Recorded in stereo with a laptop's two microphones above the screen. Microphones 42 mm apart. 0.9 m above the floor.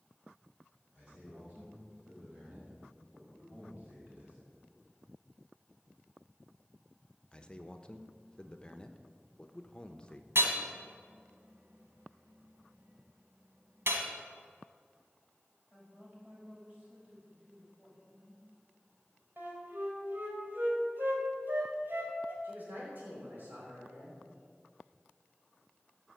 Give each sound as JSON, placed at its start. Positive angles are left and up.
{"t": 0.9, "sound": "a man speaking", "side_deg": -20, "distance_m": 5.0}
{"t": 7.3, "sound": "a man speaking", "side_deg": 20, "distance_m": 0.8}
{"t": 10.3, "sound": "hammering", "side_deg": -70, "distance_m": 1.9}
{"t": 15.7, "sound": "a woman speaking", "side_deg": -30, "distance_m": 5.5}
{"t": 19.4, "sound": "a flute", "side_deg": -50, "distance_m": 3.5}
{"t": 22.4, "sound": "a man speaking", "side_deg": -50, "distance_m": 3.0}